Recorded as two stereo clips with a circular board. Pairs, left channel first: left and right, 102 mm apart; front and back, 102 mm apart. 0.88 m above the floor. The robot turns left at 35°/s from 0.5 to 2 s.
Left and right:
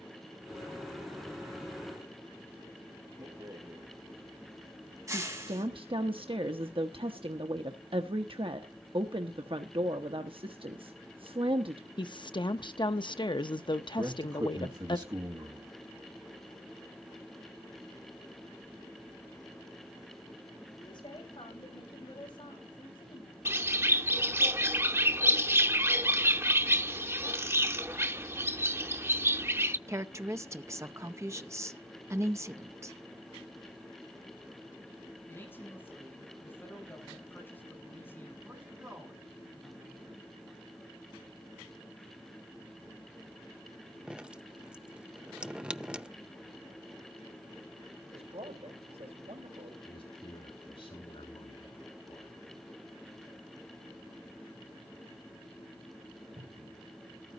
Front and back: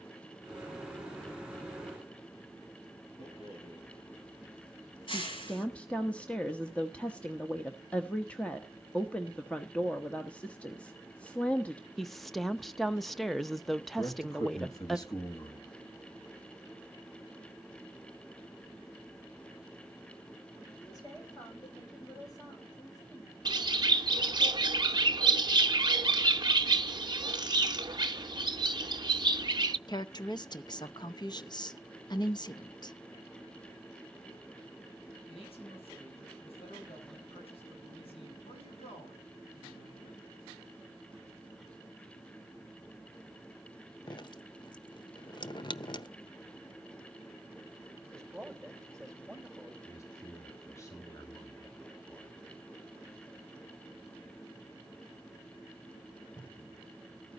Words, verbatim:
He stamped down the stairs as though testing the weight of every tread, opened the front door without assistance, slammed it. He stamped down the stairs as though testing the weight of the schoolroom. Characteristics of Confucius, an incident.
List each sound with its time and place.
3.2 s a rattle: 30° right, 3 m
5.1 s a woman speaking: 75° right, 1.1 m
12.0 s a woman speaking: 90° left, 0.7 m
14.0 s a man speaking: 45° right, 1.5 m
20.8 s a woman speaking: 55° left, 6 m
23.4 s a bird: 150° right, 0.6 m
29.9 s a woman speaking: 35° right, 0.7 m
35.3 s a man speaking: 20° left, 7 m
38.4 s a man speaking: 10° right, 9.5 m
44.1 s dripping: 15° right, 0.6 m
48.1 s a man speaking: 80° right, 4 m
49.9 s a man speaking: 60° left, 3 m
56.4 s a cupboard door: 80° right, 4 m